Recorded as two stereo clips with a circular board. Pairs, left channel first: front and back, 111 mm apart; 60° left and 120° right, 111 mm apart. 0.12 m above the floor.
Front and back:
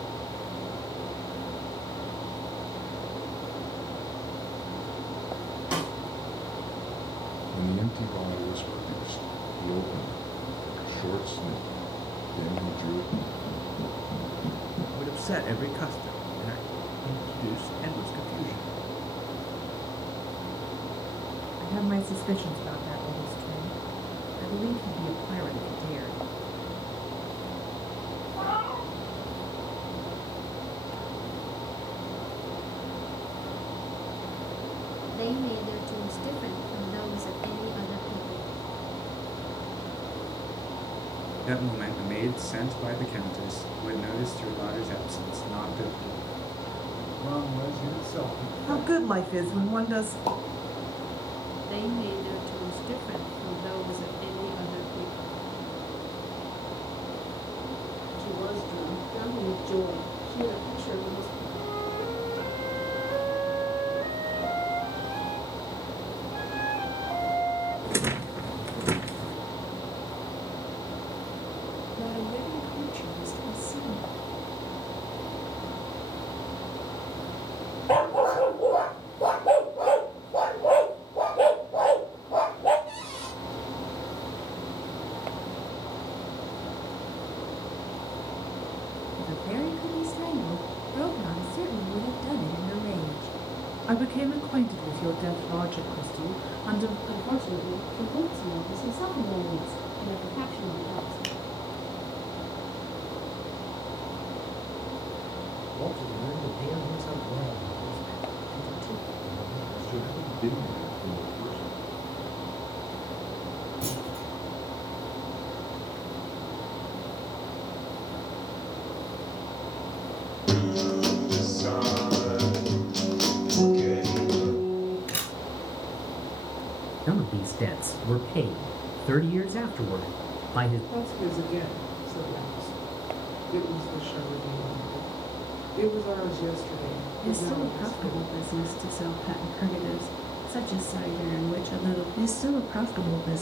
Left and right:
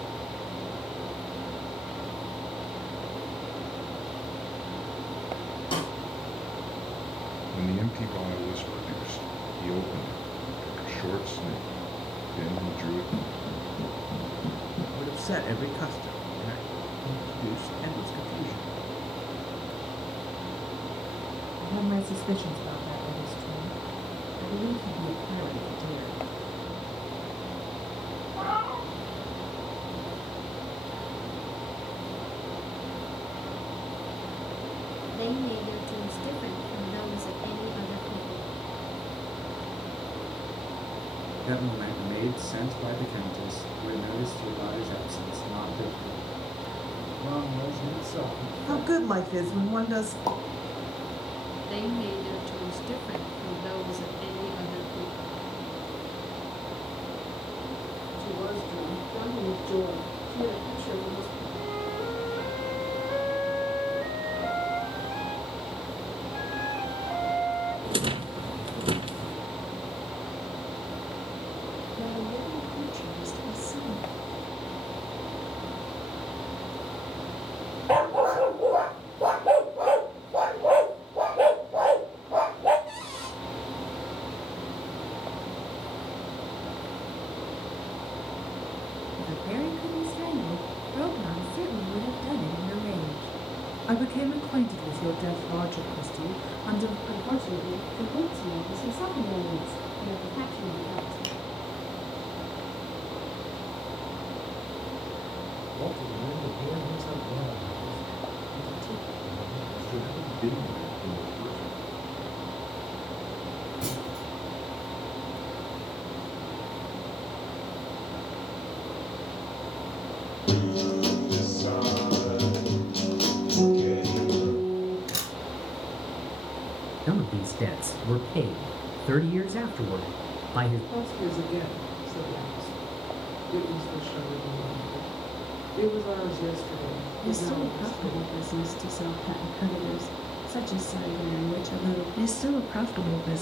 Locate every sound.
5.7 s a snare drum: 100° left, 3.5 m
7.5 s a man speaking: 15° right, 1.5 m
13.1 s footsteps: 15° right, 1.1 m; by 14.8 s 15° left, 3.5 m
14.9 s a man speaking: 35° left, 1.1 m
21.6 s a woman speaking: 120° right, 1.4 m
28.4 s a cat meowing: 30° right, 7 m
35.1 s a woman speaking: 25° left, 1.4 m
41.5 s a man speaking: 95° right, 1.9 m
47.2 s a man speaking: 75° right, 2 m
48.7 s a woman speaking: 130° right, 1.3 m
50.3 s a pop: 5° left, 2.5 m
51.6 s a woman speaking: 140° left, 1.3 m
58.2 s a woman speaking: 10° right, 4.5 m
61.5 s a flute: 35° right, 7 m
67.8 s a rattle: 120° right, 0.6 m
72.0 s a woman speaking: 70° right, 2.5 m
77.9 s a dog barking: 45° right, 3 m
82.9 s a cupboard door: 25° right, 3.5 m
89.2 s a woman speaking: 55° right, 1.3 m
93.9 s a woman speaking: 110° left, 1.6 m
97.1 s a woman speaking: 5° right, 7 m
101.2 s a finger snap: 85° right, 2.5 m
105.8 s a man speaking: 65° right, 3 m
109.7 s a man speaking: 10° right, 7.5 m
113.8 s a clunk: 155° left, 3 m
120.5 s a guitar: 85° left, 1.5 m
123.6 s a piano: 135° right, 1.8 m
125.1 s a camera shutter: 70° right, 1.6 m
127.1 s a man speaking: 60° right, 1.3 m
130.9 s a woman speaking: 5° left, 5 m
137.2 s a woman speaking: 60° left, 1.4 m
142.2 s a woman speaking: 140° left, 1.4 m